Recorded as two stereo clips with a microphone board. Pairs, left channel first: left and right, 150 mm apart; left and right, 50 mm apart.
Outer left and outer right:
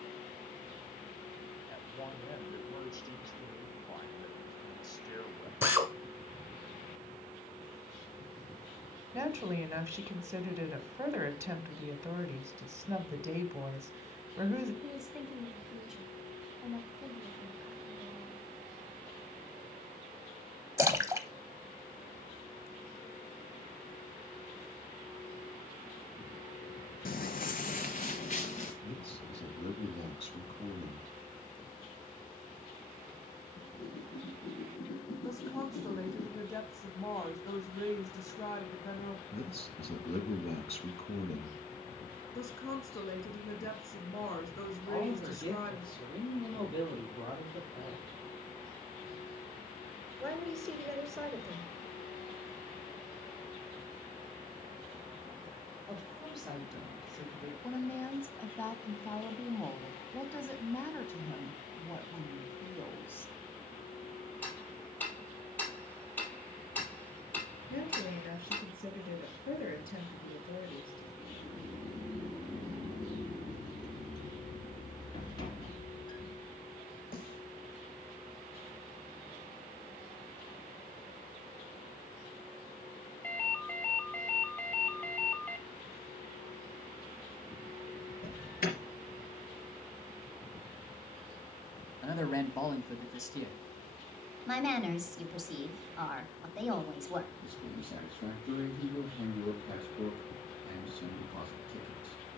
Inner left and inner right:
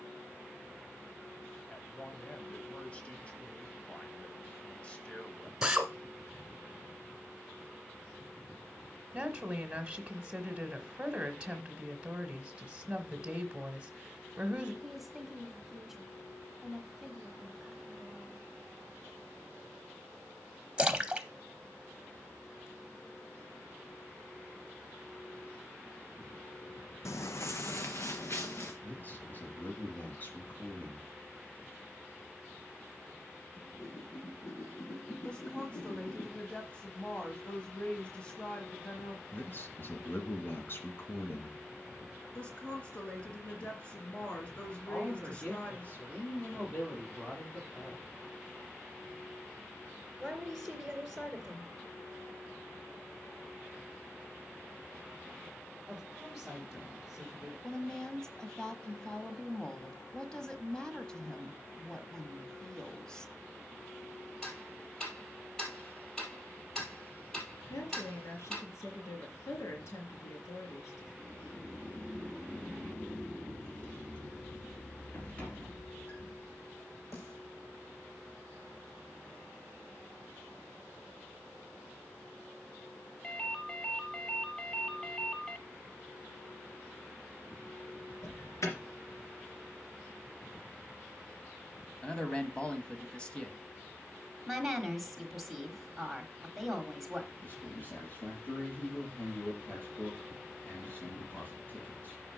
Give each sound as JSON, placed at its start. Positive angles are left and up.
{"t": 1.7, "sound": "a man speaking", "side_deg": 25, "distance_m": 1.1}
{"t": 5.6, "sound": "a drill", "side_deg": -15, "distance_m": 1.4}
{"t": 9.1, "sound": "a woman speaking", "side_deg": -20, "distance_m": 1.2}
{"t": 14.8, "sound": "a woman speaking", "side_deg": -5, "distance_m": 1.1}
{"t": 20.8, "sound": "a splash", "side_deg": -20, "distance_m": 0.8}
{"t": 27.1, "sound": "footsteps", "side_deg": 70, "distance_m": 0.6}
{"t": 28.8, "sound": "a man speaking", "side_deg": 35, "distance_m": 2.5}
{"t": 33.6, "sound": "a whoosh", "side_deg": 75, "distance_m": 2.0}
{"t": 35.2, "sound": "a woman speaking", "side_deg": 20, "distance_m": 1.2}
{"t": 39.3, "sound": "a man speaking", "side_deg": 45, "distance_m": 2.0}
{"t": 42.4, "sound": "a woman speaking", "side_deg": 20, "distance_m": 2.5}
{"t": 44.9, "sound": "a man speaking", "side_deg": 30, "distance_m": 5.0}
{"t": 50.2, "sound": "a woman speaking", "side_deg": 5, "distance_m": 3.0}
{"t": 55.9, "sound": "a woman speaking", "side_deg": 0, "distance_m": 2.5}
{"t": 57.6, "sound": "a woman speaking", "side_deg": 15, "distance_m": 1.2}
{"t": 64.4, "sound": "ticking", "side_deg": 10, "distance_m": 2.5}
{"t": 67.7, "sound": "a woman speaking", "side_deg": 65, "distance_m": 4.0}
{"t": 71.2, "sound": "a sliding door", "side_deg": 30, "distance_m": 3.0}
{"t": 77.1, "sound": "a snare drum", "side_deg": 65, "distance_m": 4.5}
{"t": 83.2, "sound": "a ringtone", "side_deg": 10, "distance_m": 0.7}
{"t": 88.2, "sound": "an alarm", "side_deg": 70, "distance_m": 2.5}
{"t": 92.0, "sound": "a man speaking", "side_deg": 20, "distance_m": 1.1}
{"t": 94.5, "sound": "a woman speaking", "side_deg": 0, "distance_m": 1.4}
{"t": 97.4, "sound": "a man speaking", "side_deg": 30, "distance_m": 6.0}